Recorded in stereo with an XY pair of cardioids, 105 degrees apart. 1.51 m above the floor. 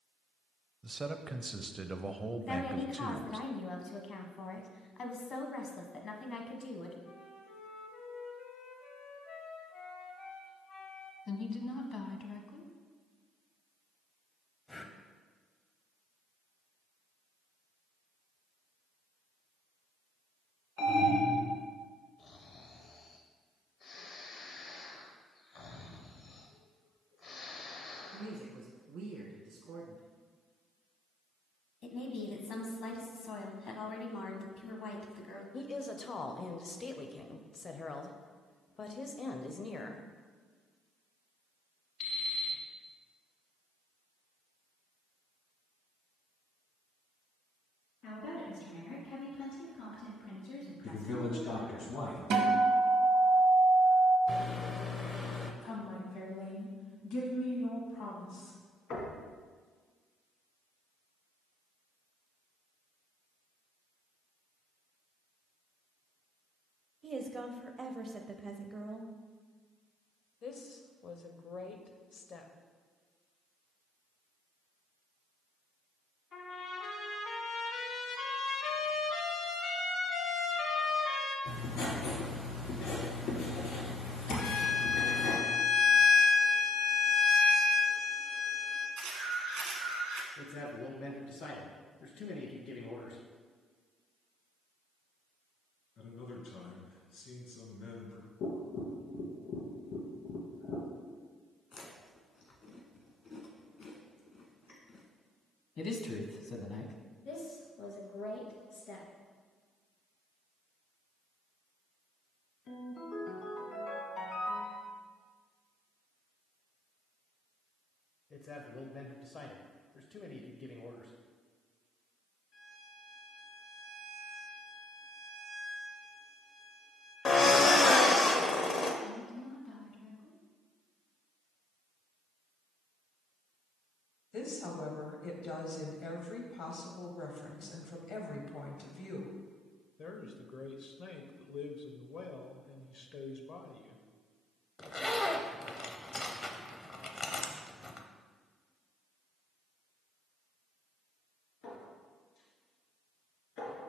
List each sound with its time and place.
0.8 s a man speaking: 25° right, 0.5 m
2.4 s a woman speaking: 50° left, 1.0 m
7.0 s a flute: 70° left, 1.2 m
11.3 s a woman speaking: 50° left, 1.0 m
14.7 s breathing: 20° left, 0.6 m
20.8 s an alarm: 70° left, 1.8 m
22.2 s snoring: 55° left, 0.8 m
28.1 s a woman speaking: 65° right, 1.2 m
31.8 s a woman speaking: 60° left, 1.1 m
35.5 s a woman speaking: 45° left, 0.7 m
42.0 s an alarm clock: 70° left, 2.0 m
48.0 s a woman speaking: 70° left, 2 m
50.8 s a man speaking: 65° left, 1.4 m
52.3 s a guitar: 65° right, 1.0 m
54.3 s a microwave: 40° left, 0.6 m
55.6 s a woman speaking: 70° left, 1.4 m
58.9 s knocking: 70° left, 1.7 m
67.0 s a woman speaking: 30° right, 0.6 m
70.4 s a woman speaking: 55° left, 0.8 m
76.3 s a trumpet: 60° left, 1.3 m
81.5 s writing: 70° left, 2 m
84.4 s a violin: 65° left, 1.6 m
89.0 s a camera shutter: 70° right, 1.2 m
90.4 s a man speaking: 65° left, 1.7 m
96.0 s a man speaking: 65° left, 1.8 m
98.4 s tapping: 65° left, 1.9 m
101.7 s chewing: 55° left, 1.1 m
105.8 s a man speaking: 55° left, 1.0 m
107.2 s a woman speaking: 65° left, 1.9 m
112.7 s a ringtone: 60° left, 1.3 m
118.3 s a man speaking: 45° left, 0.7 m
122.5 s a violin: 70° left, 1.9 m
127.2 s a drill: 50° left, 0.7 m
129.0 s a woman speaking: 65° left, 1.5 m
134.3 s a woman speaking: 70° left, 1.2 m
140.0 s a man speaking: 55° left, 0.8 m
144.8 s a zipper: 35° left, 0.6 m
151.6 s a clink: 70° left, 2.0 m